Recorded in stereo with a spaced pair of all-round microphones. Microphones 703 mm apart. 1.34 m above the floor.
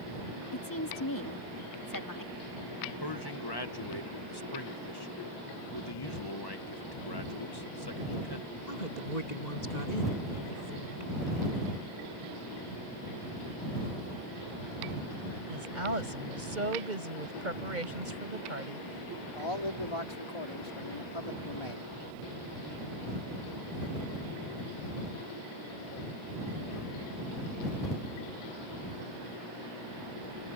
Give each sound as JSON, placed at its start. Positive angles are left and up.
{"t": 0.5, "sound": "a woman speaking", "side_deg": 25}
{"t": 3.0, "sound": "a man speaking", "side_deg": 30}
{"t": 8.7, "sound": "a woman speaking", "side_deg": 65}
{"t": 15.5, "sound": "a woman speaking", "side_deg": -90}
{"t": 19.4, "sound": "a man speaking", "side_deg": 40}